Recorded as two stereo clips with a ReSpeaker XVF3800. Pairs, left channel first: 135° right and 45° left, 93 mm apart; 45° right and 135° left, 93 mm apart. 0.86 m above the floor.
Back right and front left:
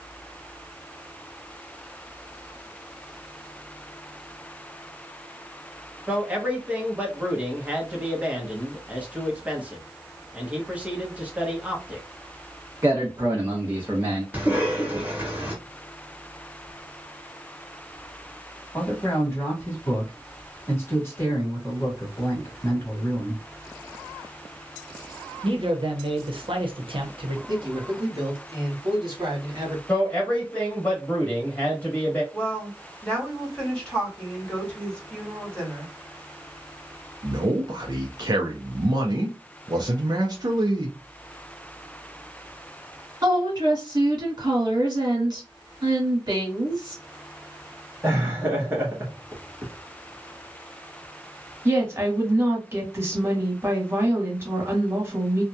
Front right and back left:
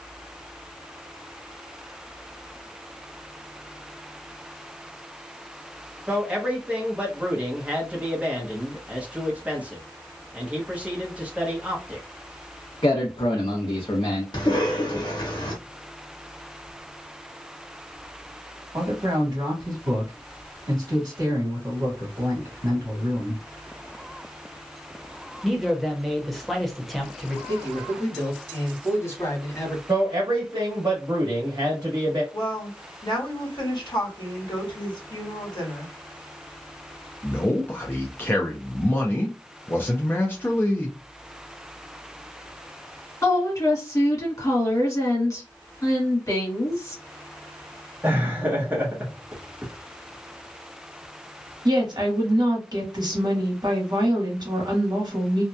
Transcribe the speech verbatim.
So everything but brooding had to be abandoned as too expensive, and he proceeded to study optics. Scattered prone among these were many. Father Brown dropped his book and stood staring with a look of blank mental ruin. Neither of them made the slightest attempt to ridiculously built and fully described an average. So everything but brooding had to be a bit. Well, now we will finish talking and go to his funeral dinner. Nobody carried money. Wasn't Master Lee. Oh, dress suit and colors and and things. Yet I would not get this money by violent or unlawful means.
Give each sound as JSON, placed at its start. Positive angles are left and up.
{"t": 6.1, "sound": "a man speaking", "azimuth_deg": 90, "distance_m": 0.8}
{"t": 12.8, "sound": "a man speaking", "azimuth_deg": -15, "distance_m": 0.7}
{"t": 14.3, "sound": "a cough", "azimuth_deg": -25, "distance_m": 1.4}
{"t": 18.7, "sound": "a man speaking", "azimuth_deg": 175, "distance_m": 1.3}
{"t": 25.4, "sound": "a man speaking", "azimuth_deg": 45, "distance_m": 0.9}
{"t": 27.5, "sound": "a man speaking", "azimuth_deg": 10, "distance_m": 1.5}
{"t": 29.9, "sound": "a man speaking", "azimuth_deg": 155, "distance_m": 1.2}
{"t": 32.3, "sound": "a woman speaking", "azimuth_deg": -60, "distance_m": 1.5}
{"t": 37.2, "sound": "a man speaking", "azimuth_deg": 15, "distance_m": 0.5}
{"t": 43.2, "sound": "a woman speaking", "azimuth_deg": 5, "distance_m": 1.7}
{"t": 48.0, "sound": "laughter", "azimuth_deg": 85, "distance_m": 0.8}
{"t": 51.6, "sound": "a woman speaking", "azimuth_deg": 105, "distance_m": 1.4}